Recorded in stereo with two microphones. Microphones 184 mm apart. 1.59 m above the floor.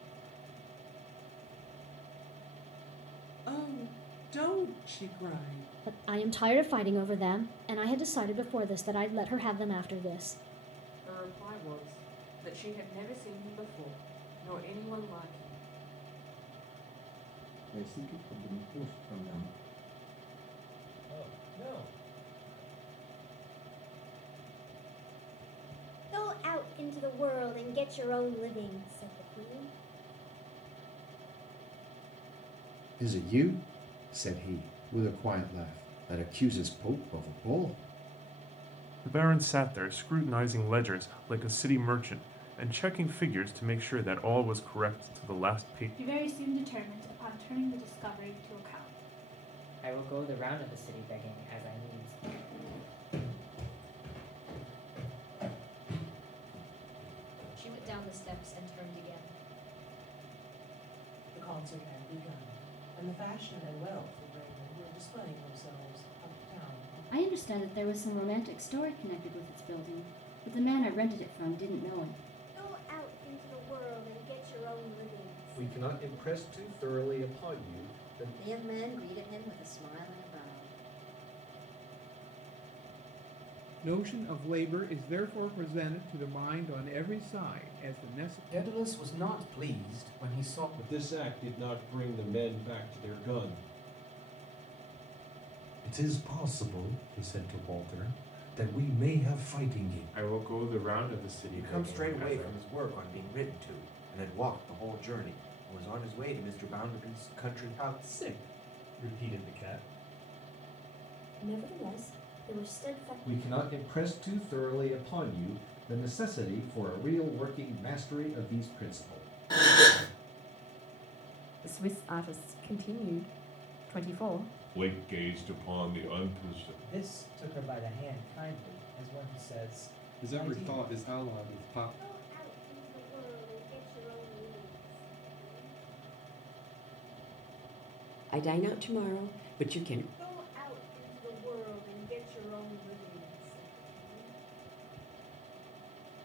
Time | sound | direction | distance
3.5 | a woman speaking | 70° left (ahead or behind) | 1.2 m
5.9 | a woman speaking | 30° right (ahead or behind) | 0.7 m
11.1 | a woman speaking | 10° left (ahead or behind) | 3.5 m
17.7 | a man speaking | centre (ahead or behind) | 1.6 m
21.1 | a man speaking | 5° left (ahead or behind) | 6.5 m
26.1 | a woman speaking | 35° left (ahead or behind) | 1.1 m
33.0 | a man speaking | 50° right (ahead or behind) | 1.3 m
39.0 | a man speaking | 10° right (ahead or behind) | 0.7 m
46.0 | a woman speaking | 20° right (ahead or behind) | 4 m
49.8 | a man speaking | 30° right (ahead or behind) | 2 m
52.2 | footsteps | 35° left (ahead or behind) | 1.8 m
57.6 | a woman speaking | centre (ahead or behind) | 4.5 m
61.3 | a woman speaking | centre (ahead or behind) | 5 m
67.1 | a woman speaking | 70° left (ahead or behind) | 1.2 m
72.5 | a woman speaking | 15° left (ahead or behind) | 2 m
75.5 | a man speaking | 10° right (ahead or behind) | 6 m
78.4 | a woman speaking | 25° right (ahead or behind) | 2 m
83.8 | a man speaking | 50° right (ahead or behind) | 0.5 m
88.5 | a man speaking | 20° right (ahead or behind) | 3 m
90.8 | a man speaking | 20° right (ahead or behind) | 4 m
95.8 | a man speaking | 10° right (ahead or behind) | 3 m
100.1 | a man speaking | 25° right (ahead or behind) | 3.5 m
101.5 | a man speaking | 15° left (ahead or behind) | 3 m
108.0 | a man speaking | 5° right (ahead or behind) | 5 m
111.4 | a woman speaking | 5° right (ahead or behind) | 6 m
113.2 | a man speaking | 30° left (ahead or behind) | 2 m
119.5 | a gasp | 25° left (ahead or behind) | 1.7 m
121.6 | a woman speaking | 10° left (ahead or behind) | 1.1 m
124.8 | a man speaking | 35° right (ahead or behind) | 2 m
126.8 | a man speaking | 20° right (ahead or behind) | 5.5 m
130.2 | a man speaking | 45° left (ahead or behind) | 1.2 m
132.0 | a woman speaking | 10° right (ahead or behind) | 6 m
138.3 | a woman speaking | 45° left (ahead or behind) | 1.0 m
140.2 | a woman speaking | 10° right (ahead or behind) | 4 m